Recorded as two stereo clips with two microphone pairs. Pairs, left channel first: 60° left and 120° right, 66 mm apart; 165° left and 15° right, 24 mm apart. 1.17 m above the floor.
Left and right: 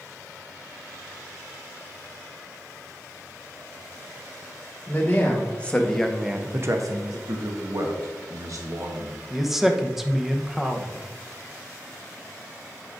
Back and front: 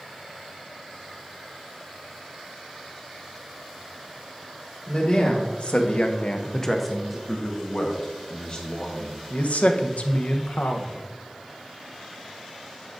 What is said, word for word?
Men igen, said the young man, addressing it. It is wet and is warm. He is second to me in power.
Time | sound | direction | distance
4.9 | a man speaking | 125° left | 1.8 m
7.3 | a man speaking | 150° right | 1.0 m
9.3 | a man speaking | 160° left | 0.7 m